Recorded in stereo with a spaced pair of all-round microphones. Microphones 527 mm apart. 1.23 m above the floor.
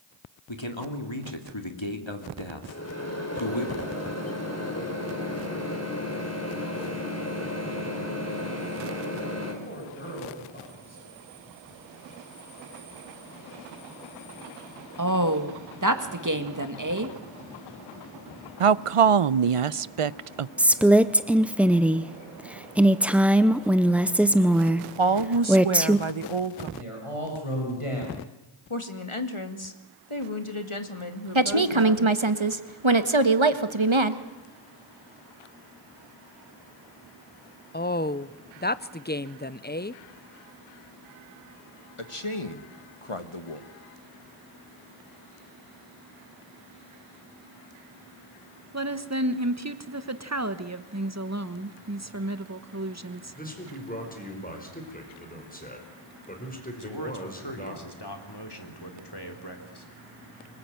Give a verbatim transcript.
We can only reach it through the gate of death. Do we... Oh, that's the game then, eh? How calm the aspect of split infinity, in a time when less is more. All who where swear two by the old they are all thrown down. Forcing an entrance, they wounded a gentleman who catch me coming to my senses when it's so delightful to be mad. Oh, that's the game then, eh? A chain, cried the wolf. Let us then impute to the fatality of things alone these formidable collusions. This will be brought to you by Stickler, the note said. But who Stickler was, not... His dark motion toward the tray of breakfast.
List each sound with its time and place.
0.5 s a man speaking: 60° left (ahead or behind), 2.5 m
2.7 s a microwave: 30° left (ahead or behind), 4 m
9.6 s a man speaking: 20° left (ahead or behind), 8 m
15.0 s a woman speaking: 35° right (ahead or behind), 2 m
18.6 s a woman speaking: 80° right, 0.6 m
20.6 s a woman speaking: 5° right (ahead or behind), 0.6 m
25.0 s a woman speaking: 65° right (ahead or behind), 1.2 m
26.8 s a man speaking: 80° left, 5.5 m
28.7 s a woman speaking: 70° left (ahead or behind), 2 m
31.4 s a woman speaking: 60° right (ahead or behind), 1.5 m
37.7 s a woman speaking: 20° left (ahead or behind), 0.7 m
42.0 s a man speaking: 75° left (ahead or behind), 1.7 m
48.7 s a woman speaking: 30° right (ahead or behind), 1.4 m
53.4 s a man speaking: 15° left (ahead or behind), 5 m
56.8 s a man speaking: 50° left (ahead or behind), 3.5 m